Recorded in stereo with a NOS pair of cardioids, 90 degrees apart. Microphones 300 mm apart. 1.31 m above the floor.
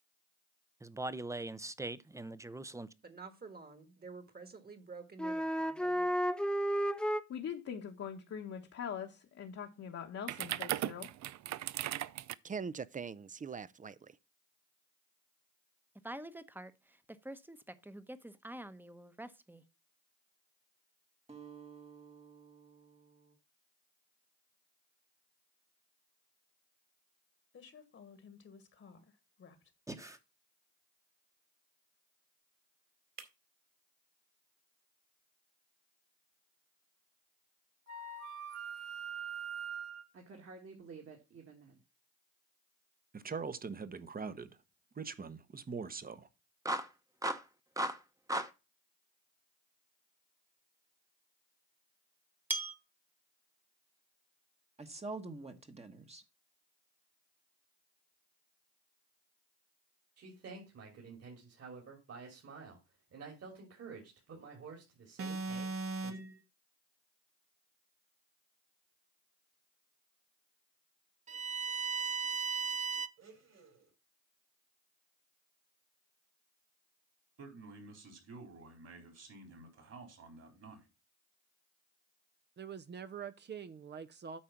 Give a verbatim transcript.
His body lay in state in the Jerusalem. But not for long. There were presently broken in upon her. We did think of going to Greenwich Palace and talking about Nelson, said Cyril. Kin to things, he laughed lightly. If I leave the cart, the first inspector who gets his eye on me will arrest me. Fisher followed him to his car, wrapped. I could hardly believe it even then. If Charleston had been crowded, Richmond was more so. I seldom went to dinners. She thanked my good intentions, however, by a smile, and I felt encouraged to put my horse to the same pace. Certainly Missus Gilroy may have seen him at the house on that night. There was never a king like Saul.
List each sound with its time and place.
0.8 s a man speaking: 10° right, 0.7 m
3.0 s a woman speaking: 30° right, 1.7 m
5.2 s a flute: 5° left, 0.5 m
7.3 s a woman speaking: 55° left, 1.3 m
10.3 s typing on a keyboard: 70° right, 0.5 m
12.4 s a man speaking: 25° right, 0.5 m
15.9 s a woman speaking: 5° right, 0.9 m
21.3 s a guitar: 20° right, 1.7 m
27.5 s a woman speaking: 50° left, 1.5 m
29.9 s breathing: 10° right, 1.1 m
33.2 s breaking glass: 45° right, 2.5 m
37.9 s a flute: 70° right, 3 m
40.1 s a woman speaking: 50° right, 2 m
43.1 s a man speaking: 30° right, 1.0 m
46.6 s a clap: 10° right, 1.0 m
52.5 s a bell: 5° right, 1.3 m
54.8 s a woman speaking: 20° right, 1.2 m
60.2 s a man speaking: 55° right, 3 m
65.2 s an alarm: 50° right, 1.5 m
71.3 s a violin: 25° right, 0.5 m
73.2 s a blender: 60° right, 4 m
77.4 s a man speaking: 55° right, 4 m
82.6 s a woman speaking: 35° right, 0.6 m